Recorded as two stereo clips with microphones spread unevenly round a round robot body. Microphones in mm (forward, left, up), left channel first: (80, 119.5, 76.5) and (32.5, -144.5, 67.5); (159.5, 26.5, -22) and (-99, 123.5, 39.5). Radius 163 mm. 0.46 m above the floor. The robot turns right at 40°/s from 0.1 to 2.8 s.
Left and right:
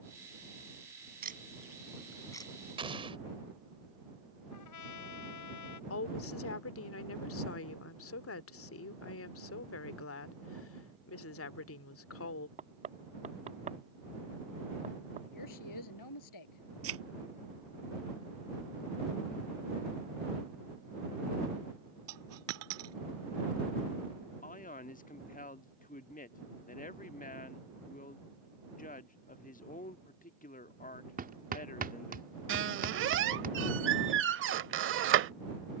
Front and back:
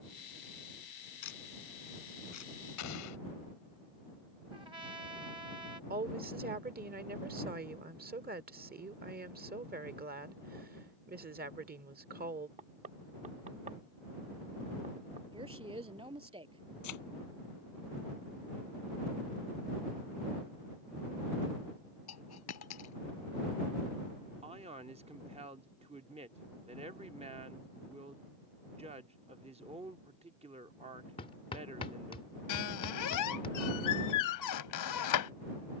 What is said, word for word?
Oh, Missus Aberdeen, I never saw you. I'm so glad to see you. I am so very glad. Missus Aberdeen was cold. Here she is, and no mistake. Ion is compelled to admit that every man will judge of his own particular art better than the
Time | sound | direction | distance
1.2 | ticking | 45° right | ?
2.8 | an explosion | 30° right | ?
4.5 | a trumpet | 80° left | ?
5.9 | a woman speaking | 100° left | ?
12.6 | knocking | 130° right | ?
15.3 | a woman speaking | 90° left | ?
16.8 | a thud | 65° right | ?
22.1 | a dropped coin | 70° right | ?
24.4 | a man speaking | 90° left | ?
31.2 | hammering | 65° right | ?
32.5 | a squeak | 55° right | ?